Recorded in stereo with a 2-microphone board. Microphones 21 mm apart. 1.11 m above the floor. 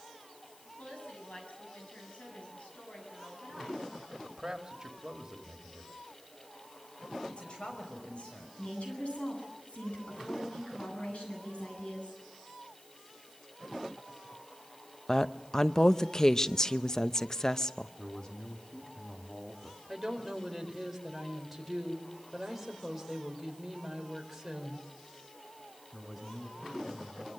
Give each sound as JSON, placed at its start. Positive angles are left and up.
{"t": 0.8, "sound": "a woman speaking", "side_deg": 70, "distance_m": 6.5}
{"t": 4.2, "sound": "a man speaking", "side_deg": -30, "distance_m": 1.9}
{"t": 7.3, "sound": "a man speaking", "side_deg": 55, "distance_m": 5.5}
{"t": 8.6, "sound": "a woman speaking", "side_deg": 80, "distance_m": 9.5}
{"t": 15.1, "sound": "a woman speaking", "side_deg": 25, "distance_m": 0.7}
{"t": 18.0, "sound": "a man speaking", "side_deg": 35, "distance_m": 2.5}
{"t": 19.9, "sound": "a woman speaking", "side_deg": -5, "distance_m": 4.0}
{"t": 25.9, "sound": "a man speaking", "side_deg": 5, "distance_m": 8.0}